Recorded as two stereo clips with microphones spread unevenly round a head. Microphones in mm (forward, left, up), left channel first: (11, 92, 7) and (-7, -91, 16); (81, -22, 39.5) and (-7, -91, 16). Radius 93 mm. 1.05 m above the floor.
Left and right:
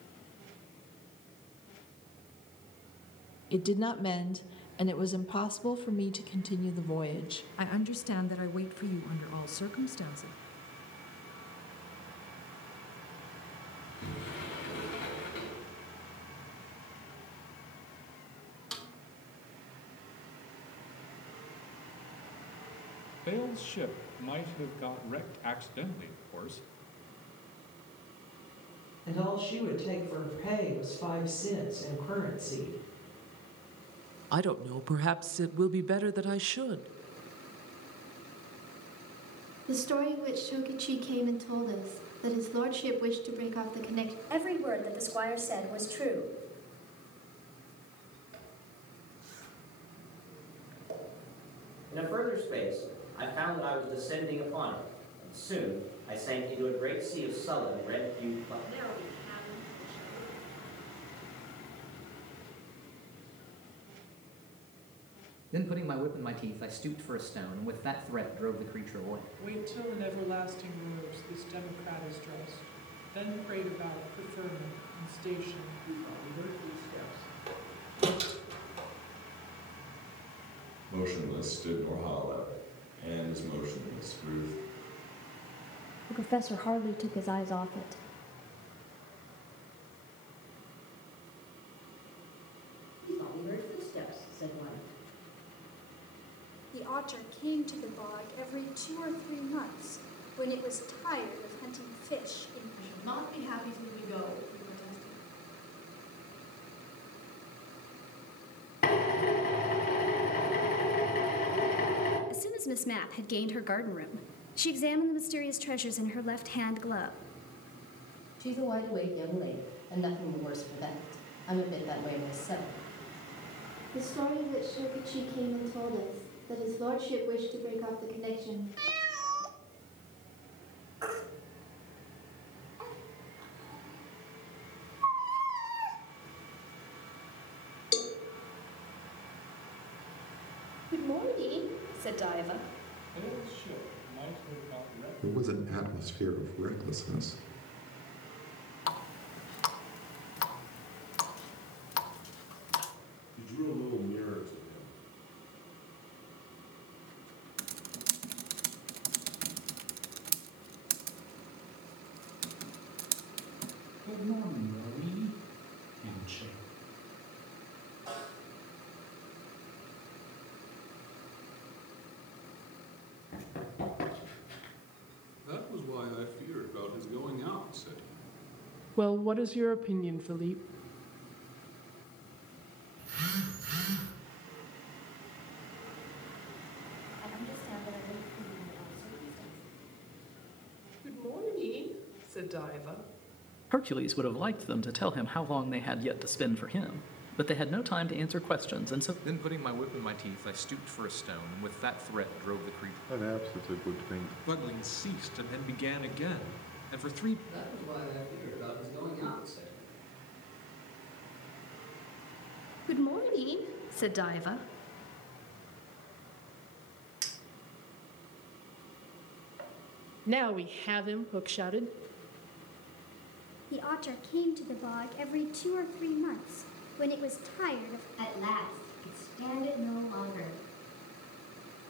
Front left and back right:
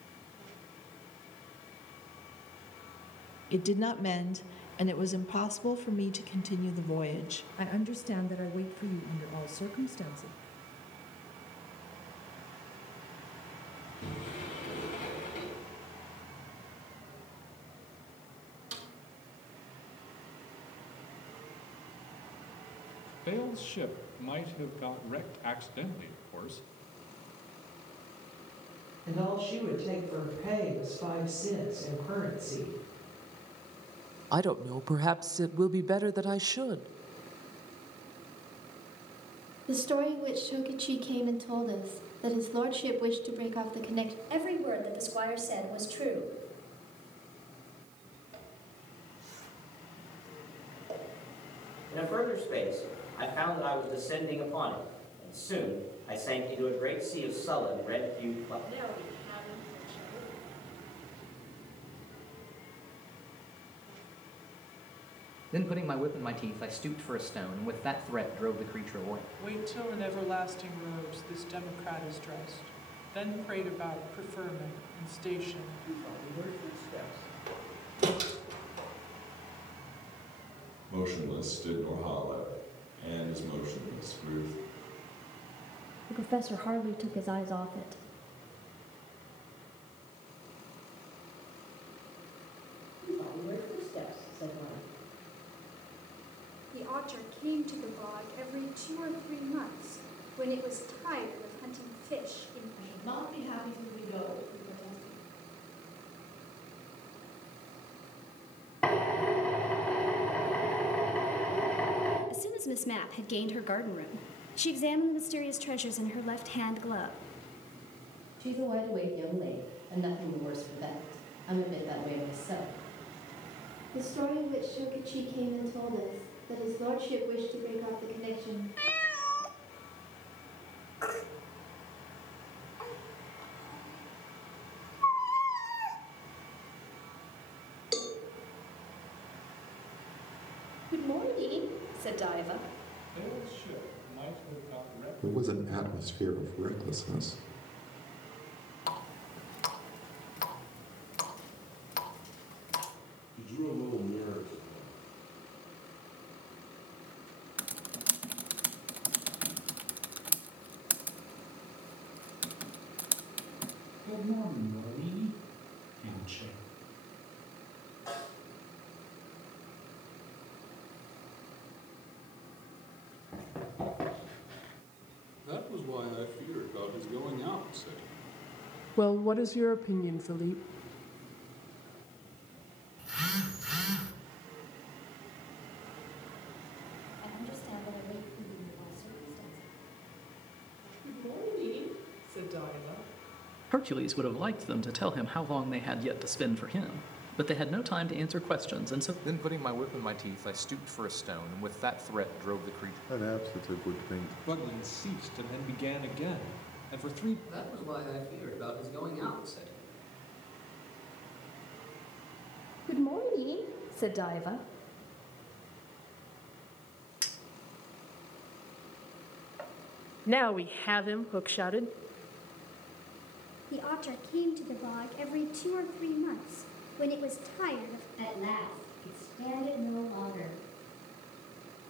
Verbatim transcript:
It did not mend, and it was impossible for me to continue the voyage. I understand that I wait for you under all circumstances. Bale's ship might have got wrecked accidentally, of course. And all she would take for her pay was five cents in currency. I don't know. Perhaps it will be better that I should. The story which Shokichi came and told us, that his lordship wished to break off the connection. Every word that the squire said was true. In a further space, I found that I was descending upon it, and soon I sank into a great sea of sullen, red-hued clouds. Then, putting my whip in my teeth, I stooped for a stone, and with that threat drove the creature away. Wait till in everlasting robes this democrat is dressed. Then prate about preferment and station. Motionless stood Norhala, and as motionless, Ruth. The professor hardly took his eyes off it. We thought we heard footsteps, said one. The otter came to the bog every two or three months, when it was tired of hunting fish. In we should not be happy till we go. As soon as Miss Mapp had gained her garden room, she examined the mysterious treasures in her left-hand glove. She's a wide-awake young lady, and nothing the worse for that. I'm a bit that way myself. The story which Shokichi came and told us, that his lordship wished to break off the connection. Good morning, said Diva. Bale's ship might have got wrecked. There was an atmosphere of recklessness. He drew a little nearer to him. Good morning, Marie. And check. That was why I feared about his going out, said he. Well, what is your opinion, Philippe? I understand that I wait for you in all circumstances. Good morning, said Diva. Hercules would have liked them to tell him how long they had yet to spend for him, but they had no time to answer questions, and so... Then putting my whip in my teeth, I stooped for a stone, and with that threat drove the creature. Perhaps it's a good thing. Bubbling ceased and then began again, and for three... That was why I feared about his going out, said he. Good morning, said Diva. Now we have him, Hook shouted. The otter came to the bog every two or three months, when it was tired of... At last, it stand it no longer.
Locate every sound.
3.5 s a woman speaking: 25° left, 0.8 m
7.6 s a woman speaking: 80° left, 0.8 m
13.8 s a sliding door: 60° left, 4.5 m
18.7 s a snare drum: 170° left, 1.7 m
23.2 s a man speaking: 35° left, 1.1 m
29.1 s a woman speaking: 150° left, 4.5 m
34.3 s a woman speaking: 95° right, 0.6 m
39.7 s a woman speaking: 100° right, 2 m
44.3 s a woman speaking: 175° right, 3 m
48.3 s a zipper: 120° right, 4 m
51.9 s a man speaking: 25° right, 5.5 m
58.6 s a woman speaking: 100° right, 8 m
65.5 s a man speaking: 60° right, 1.1 m
69.4 s a woman speaking: 55° right, 3.5 m
75.8 s a woman speaking: 80° right, 4.5 m
77.5 s a door slam: 155° right, 3 m
80.9 s a man speaking: 140° right, 6 m
86.1 s a woman speaking: 155° left, 0.8 m
93.0 s a woman speaking: 95° left, 2.5 m
96.7 s a woman speaking: 155° left, 2.5 m
102.8 s a woman speaking: 90° left, 5.5 m
108.8 s a drill: 125° left, 3 m
112.3 s a woman speaking: 55° left, 0.9 m
118.4 s a woman speaking: 155° left, 5.5 m
123.9 s a woman speaking: 165° right, 2.5 m
128.8 s a cat meowing: 30° right, 1.0 m
131.0 s a baby crying: 25° right, 2.0 m
137.9 s a cowbell: 135° left, 1.8 m
140.9 s a woman speaking: 150° right, 3 m
143.1 s a man speaking: 155° right, 5 m
145.2 s a man speaking: 100° right, 2.5 m
148.9 s a running tap: 65° left, 1.0 m
153.4 s a man speaking: 80° left, 7.5 m
157.6 s typing on a keyboard: 85° right, 0.6 m
164.1 s a man speaking: 150° right, 5.5 m
168.1 s a snare drum: 25° right, 8 m
173.3 s running footsteps: 130° left, 6 m; by 174.7 s 135° left, 5.5 m
175.4 s a man speaking: 100° right, 2.5 m
179.0 s a woman speaking: 15° right, 0.5 m
183.0 s a phone buzzing: 60° right, 3 m
187.2 s a woman speaking: 5° left, 6 m
191.0 s a woman speaking: 175° left, 3.5 m
193.7 s a man speaking: 160° left, 0.7 m
199.2 s a man speaking: 95° right, 0.9 m
203.1 s a man speaking: 15° right, 0.8 m
204.5 s a man speaking: 95° left, 1.3 m
207.5 s a man speaking: 50° right, 6.5 m
212.9 s a woman speaking: 110° left, 0.8 m
217.2 s a clink: 65° right, 2.5 m
220.3 s a woman speaking: 40° right, 0.6 m
223.7 s a woman speaking: 50° left, 0.6 m
228.2 s a woman speaking: 65° left, 8 m